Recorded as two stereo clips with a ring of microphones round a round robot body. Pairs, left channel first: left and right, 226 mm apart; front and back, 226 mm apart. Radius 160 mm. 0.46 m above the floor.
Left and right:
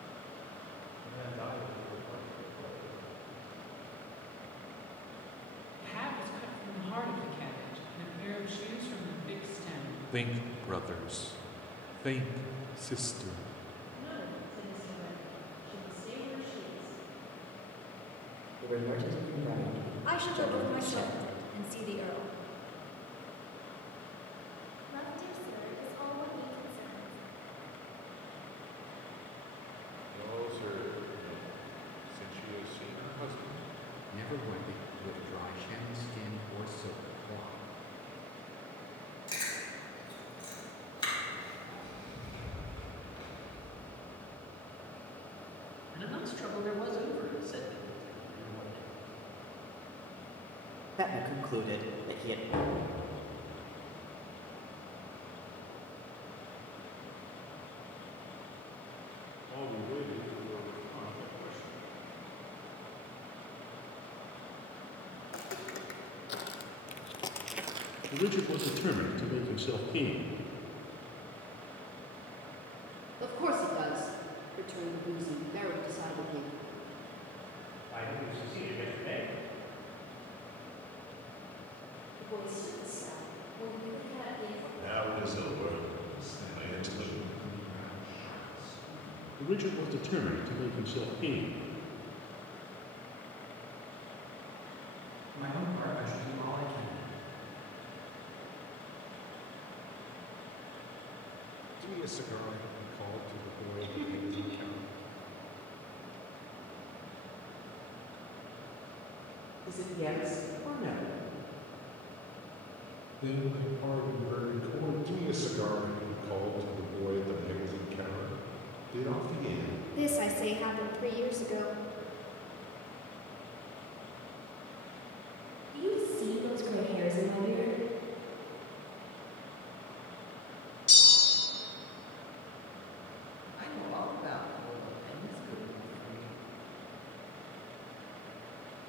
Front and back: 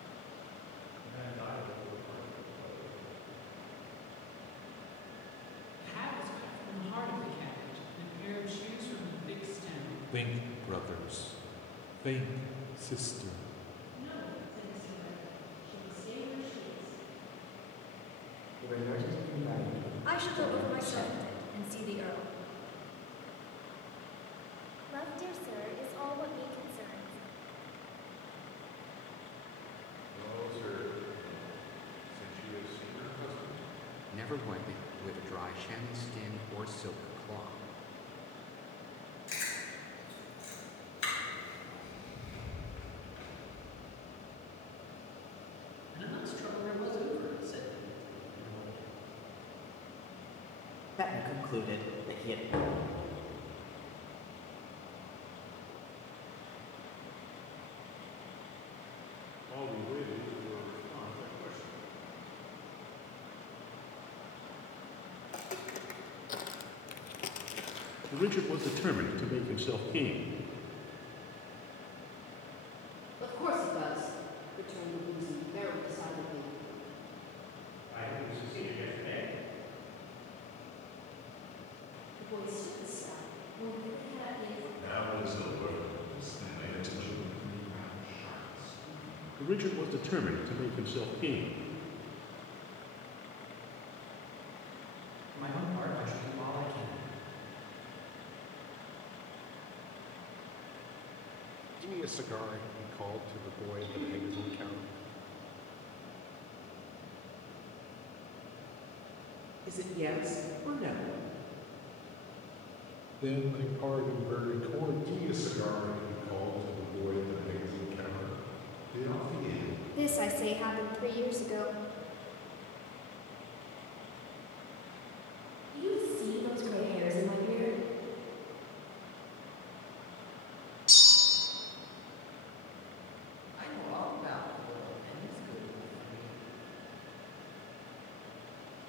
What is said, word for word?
Think, brothers. Think, sister. No, said the servant. She will stay where she is. You were noted in writing. I shall go over myself and see the Earl. Love, dear sir, is all what me concerns. No, sir. Since you have seen her husband. Never wipe it with dry chamois skin or silk cloth. Patton concluded that he had all we waited for your response to that question. Richard was determined to make himself king. Of course he does, returned the Boozy very decidedly. I hope you succeeded yesterday. Now it is over. Richard was determined to make himself king. My own part, I should do all I can. Give me a cigar, he called to the boy behind his counter. Is it yes or no? Then I pardon very court. Give me a cigar, he called to the boy at the magazine counter. Get off the end. This, I say, happened three years ago. Do you see those gray hairs in my beard? I know all about Will, and he's good for me.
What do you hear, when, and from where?
1.0 s a man speaking: 20° left, 1.3 m; by 2.9 s 15° left, 3.5 m
5.8 s a woman speaking: 5° left, 2.5 m
10.1 s a man speaking: 5° left, 0.8 m
13.9 s a woman speaking: 10° right, 2.5 m
18.6 s a man speaking: 40° right, 1.8 m
20.1 s a woman speaking: 40° left, 1.7 m
24.9 s a woman speaking: 90° left, 2.0 m
30.1 s a man speaking: 40° right, 1.3 m
34.1 s a man speaking: 90° left, 0.8 m
39.3 s chewing: 20° left, 3.5 m
45.9 s a man speaking: 5° left, 3.5 m
51.0 s a man speaking: 50° right, 0.8 m
52.5 s knocking: 30° left, 2.5 m
59.5 s a man speaking: 65° left, 1.1 m
65.2 s footsteps: 60° left, 1.6 m; by 69.1 s 95° right, 1.0 m
68.1 s a man speaking: 70° left, 0.8 m
73.2 s a woman speaking: 55° right, 0.9 m
77.9 s a man speaking: 15° left, 3 m
82.2 s a woman speaking: 25° left, 2 m
84.8 s a man speaking: 40° right, 2.5 m
86.1 s a man speaking: 85° left, 3.5 m
89.4 s a man speaking: 75° left, 0.8 m
95.3 s a man speaking: 120° right, 1.8 m
101.8 s a man speaking: 100° left, 0.9 m
103.8 s laughter: 125° right, 1.0 m
109.7 s a woman speaking: 155° left, 1.0 m
113.2 s a man speaking: 85° left, 1.8 m
115.0 s a man speaking: 30° right, 1.3 m
120.0 s a woman speaking: 50° left, 1.1 m
125.7 s a woman speaking: 130° right, 1.9 m
130.9 s a bell: 50° left, 2.5 m
133.6 s a woman speaking: 45° left, 2.5 m